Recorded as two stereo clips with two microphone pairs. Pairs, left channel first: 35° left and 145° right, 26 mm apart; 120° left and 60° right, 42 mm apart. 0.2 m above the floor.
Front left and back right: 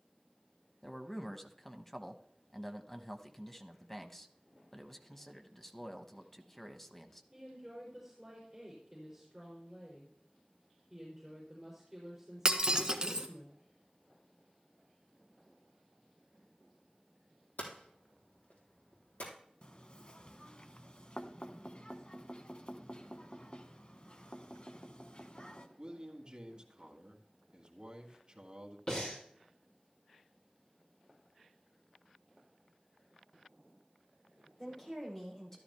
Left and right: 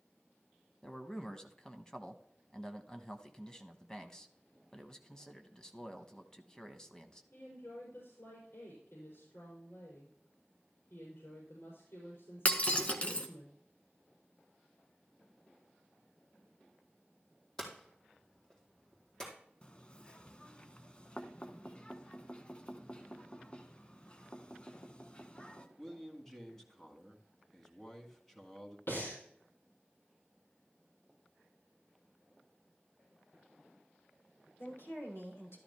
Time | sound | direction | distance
0.8 | a man speaking | 85° left | 1.0 m
7.3 | a woman speaking | 135° left | 5.5 m
12.4 | breaking glass | 165° left | 1.3 m
17.6 | hammering | 40° left | 4 m
19.6 | knocking | 60° left | 1.0 m
25.8 | a man speaking | 170° right | 2 m
28.9 | breathing | 85° left | 7 m
34.6 | a woman speaking | 110° left | 8 m